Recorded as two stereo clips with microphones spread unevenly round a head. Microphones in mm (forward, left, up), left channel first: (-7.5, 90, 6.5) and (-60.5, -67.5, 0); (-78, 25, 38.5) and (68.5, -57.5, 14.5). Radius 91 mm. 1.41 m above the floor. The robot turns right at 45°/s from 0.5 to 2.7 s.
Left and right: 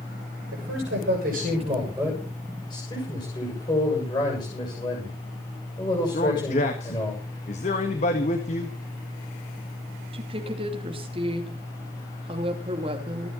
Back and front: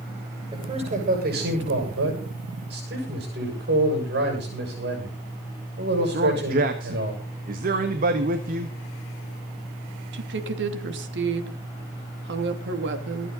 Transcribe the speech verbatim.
At first I thought they seemed well, but stiffness due to cold and dryness misled me. A little stretching and all. Is there anybody with you? She picketed her steed, hung up her weapon,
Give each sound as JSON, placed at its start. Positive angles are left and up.
{"t": 0.5, "sound": "a man speaking", "azimuth_deg": -95, "distance_m": 7.0}
{"t": 6.1, "sound": "a man speaking", "azimuth_deg": 15, "distance_m": 1.6}
{"t": 10.1, "sound": "a woman speaking", "azimuth_deg": -45, "distance_m": 2.5}